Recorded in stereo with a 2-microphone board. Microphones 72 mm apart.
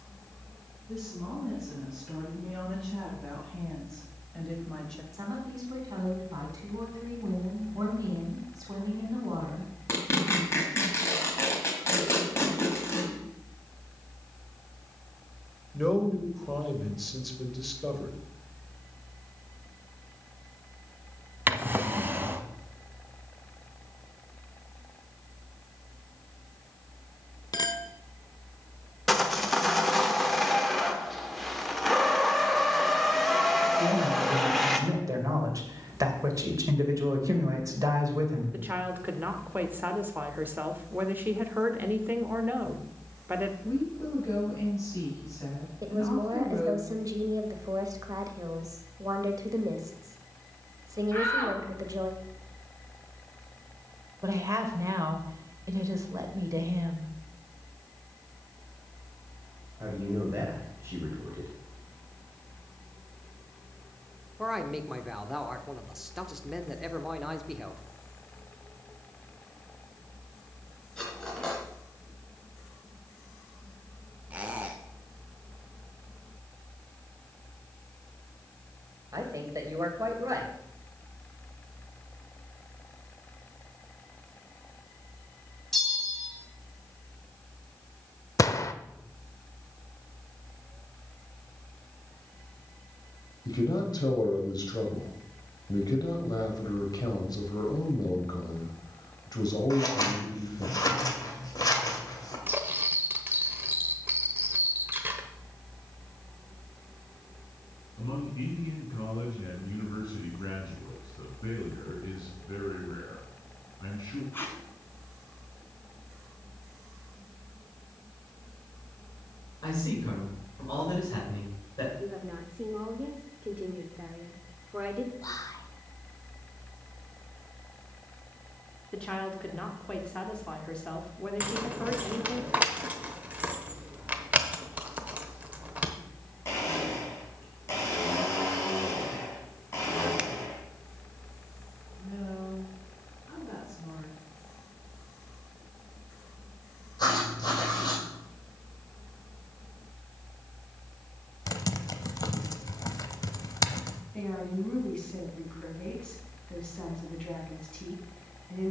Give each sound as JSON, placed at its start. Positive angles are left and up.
{"t": 0.9, "sound": "a woman speaking", "side_deg": 0, "distance_m": 5.0}
{"t": 5.1, "sound": "a woman speaking", "side_deg": -60, "distance_m": 3.5}
{"t": 9.9, "sound": "tearing paper", "side_deg": 40, "distance_m": 2.0}
{"t": 15.7, "sound": "a man speaking", "side_deg": 0, "distance_m": 2.0}
{"t": 21.5, "sound": "a drawer", "side_deg": -30, "distance_m": 0.7}
{"t": 27.5, "sound": "a clink", "side_deg": 65, "distance_m": 1.0}
{"t": 29.1, "sound": "sawing", "side_deg": 0, "distance_m": 1.1}
{"t": 33.8, "sound": "a man speaking", "side_deg": -50, "distance_m": 2.0}
{"t": 38.5, "sound": "a woman speaking", "side_deg": -30, "distance_m": 1.1}
{"t": 43.6, "sound": "a woman speaking", "side_deg": 50, "distance_m": 4.0}
{"t": 45.8, "sound": "a woman speaking", "side_deg": -55, "distance_m": 1.5}
{"t": 51.1, "sound": "a shout", "side_deg": 30, "distance_m": 3.5}
{"t": 54.2, "sound": "a woman speaking", "side_deg": -50, "distance_m": 1.7}
{"t": 59.8, "sound": "a man speaking", "side_deg": -35, "distance_m": 2.0}
{"t": 64.4, "sound": "a man speaking", "side_deg": -5, "distance_m": 0.8}
{"t": 71.0, "sound": "cutlery clinking", "side_deg": 10, "distance_m": 3.0}
{"t": 74.3, "sound": "a squeak", "side_deg": -20, "distance_m": 1.2}
{"t": 79.1, "sound": "a woman speaking", "side_deg": -50, "distance_m": 2.5}
{"t": 85.7, "sound": "a bell", "side_deg": 5, "distance_m": 3.0}
{"t": 88.4, "sound": "a gunshot", "side_deg": 50, "distance_m": 0.6}
{"t": 93.5, "sound": "a man speaking", "side_deg": 65, "distance_m": 2.0}
{"t": 99.7, "sound": "scissors", "side_deg": 60, "distance_m": 2.0}
{"t": 102.5, "sound": "cutlery clinking", "side_deg": -30, "distance_m": 0.9}
{"t": 108.0, "sound": "a man speaking", "side_deg": 75, "distance_m": 5.0}
{"t": 114.3, "sound": "tape being pulled", "side_deg": 30, "distance_m": 1.6}
{"t": 119.6, "sound": "a man speaking", "side_deg": 65, "distance_m": 6.0}
{"t": 122.0, "sound": "a woman speaking", "side_deg": -20, "distance_m": 1.1}
{"t": 125.2, "sound": "whispering", "side_deg": 55, "distance_m": 1.1}
{"t": 128.9, "sound": "a woman speaking", "side_deg": 15, "distance_m": 1.2}
{"t": 131.4, "sound": "keys jangling", "side_deg": -20, "distance_m": 1.0}
{"t": 136.4, "sound": "a blender", "side_deg": 35, "distance_m": 3.5}
{"t": 140.2, "sound": "a finger snap", "side_deg": -15, "distance_m": 0.6}
{"t": 142.0, "sound": "a woman speaking", "side_deg": 45, "distance_m": 5.5}
{"t": 147.0, "sound": "writing", "side_deg": 70, "distance_m": 5.5}
{"t": 151.5, "sound": "typing on a keyboard", "side_deg": 60, "distance_m": 0.7}
{"t": 154.1, "sound": "a woman speaking", "side_deg": 10, "distance_m": 3.5}